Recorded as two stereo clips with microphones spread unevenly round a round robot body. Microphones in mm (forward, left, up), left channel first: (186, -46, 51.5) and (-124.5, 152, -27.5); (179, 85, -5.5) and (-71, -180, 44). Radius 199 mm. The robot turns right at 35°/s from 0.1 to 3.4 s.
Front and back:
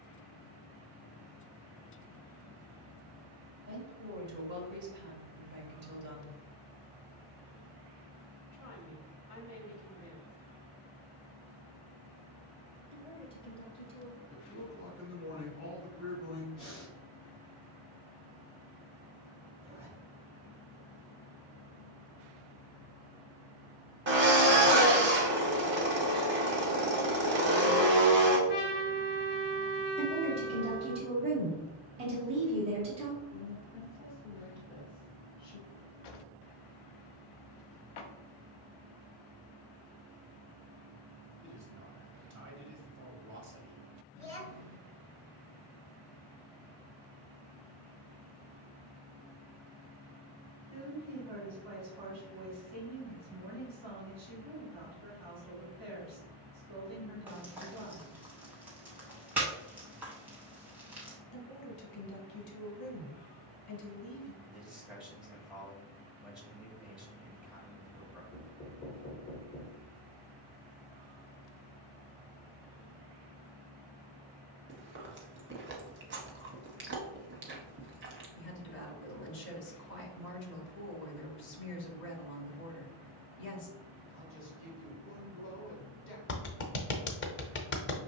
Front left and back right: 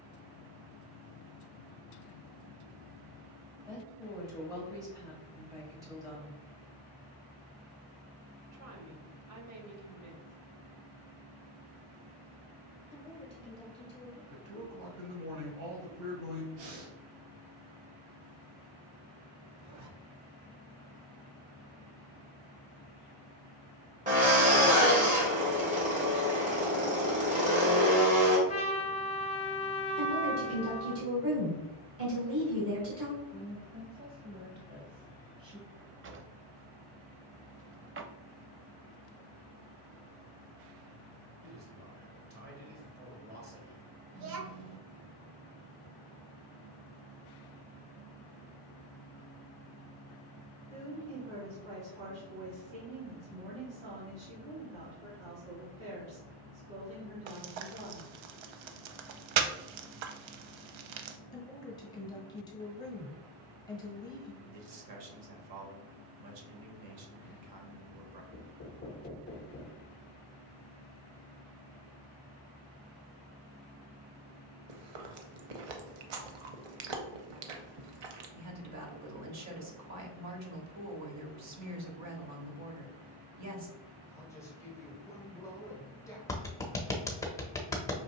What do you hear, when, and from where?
3.7 s a woman speaking: 140° left, 1.6 m
8.5 s a woman speaking: 90° right, 1.3 m
12.9 s a woman speaking: 50° left, 1.4 m
14.3 s a man speaking: 100° right, 2.0 m
16.5 s breathing: 125° right, 1.8 m
19.6 s a zipper: 150° right, 0.8 m
24.1 s a drill: 155° left, 1.3 m
28.5 s a trumpet: 25° left, 1.0 m
30.0 s a woman speaking: 170° right, 1.3 m
33.3 s a woman speaking: 95° right, 1.4 m
35.7 s a drawer: 70° right, 0.5 m
41.4 s a man speaking: 165° left, 1.4 m
44.1 s a child speaking: 125° right, 1.0 m
50.7 s a woman speaking: 165° right, 2 m
57.3 s frying: 130° right, 0.6 m
61.3 s a woman speaking: 20° right, 1.5 m
64.4 s a man speaking: 140° right, 1.2 m
68.3 s knocking: 35° left, 0.6 m
74.7 s chewing: 155° right, 0.7 m
78.3 s a woman speaking: 95° right, 1.3 m
84.1 s a man speaking: straight ahead, 1.3 m
86.3 s a clap: 5° left, 0.7 m